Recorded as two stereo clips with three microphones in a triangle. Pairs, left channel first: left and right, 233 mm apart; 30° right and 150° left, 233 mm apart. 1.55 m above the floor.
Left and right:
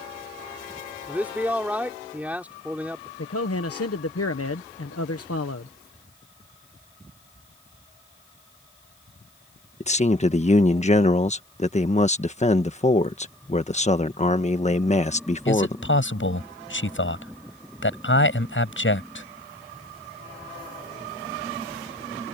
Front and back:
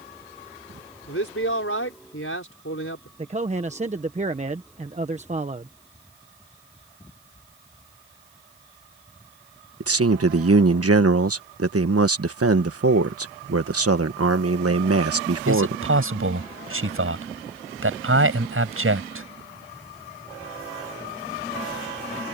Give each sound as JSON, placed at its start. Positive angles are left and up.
{"t": 1.1, "sound": "a man speaking", "azimuth_deg": -5}
{"t": 3.2, "sound": "a man speaking", "azimuth_deg": 90}
{"t": 9.8, "sound": "a man speaking", "azimuth_deg": 150}
{"t": 15.4, "sound": "a man speaking", "azimuth_deg": 125}